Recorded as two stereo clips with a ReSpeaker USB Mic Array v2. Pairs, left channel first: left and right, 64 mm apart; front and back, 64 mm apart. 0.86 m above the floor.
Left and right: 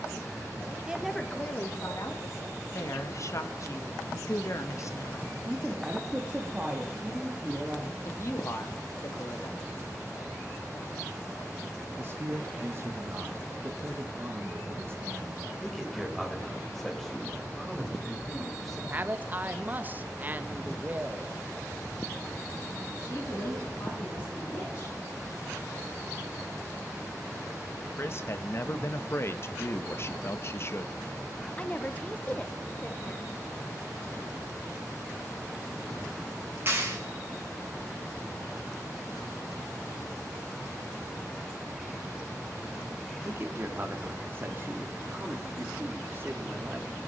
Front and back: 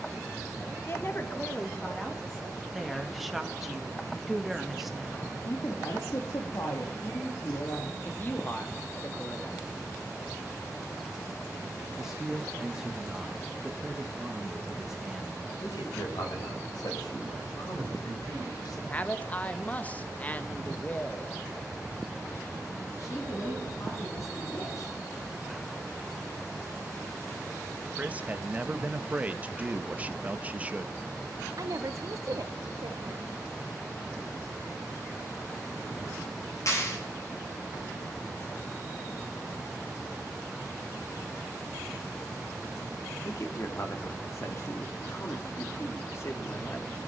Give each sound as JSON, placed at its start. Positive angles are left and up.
{"t": 0.9, "sound": "a woman speaking", "azimuth_deg": -25, "distance_m": 1.2}
{"t": 2.7, "sound": "a woman speaking", "azimuth_deg": 95, "distance_m": 1.0}
{"t": 5.4, "sound": "a woman speaking", "azimuth_deg": -25, "distance_m": 1.5}
{"t": 8.1, "sound": "a man speaking", "azimuth_deg": 55, "distance_m": 1.5}
{"t": 12.0, "sound": "a man speaking", "azimuth_deg": -100, "distance_m": 1.0}
{"t": 15.6, "sound": "a man speaking", "azimuth_deg": 5, "distance_m": 3.0}
{"t": 18.9, "sound": "a man speaking", "azimuth_deg": -50, "distance_m": 0.7}
{"t": 23.0, "sound": "a woman speaking", "azimuth_deg": 35, "distance_m": 8.5}
{"t": 28.0, "sound": "a man speaking", "azimuth_deg": 120, "distance_m": 0.7}
{"t": 31.6, "sound": "a woman speaking", "azimuth_deg": 155, "distance_m": 0.8}
{"t": 36.7, "sound": "a clap", "azimuth_deg": -35, "distance_m": 4.0}
{"t": 43.2, "sound": "a man speaking", "azimuth_deg": -35, "distance_m": 1.8}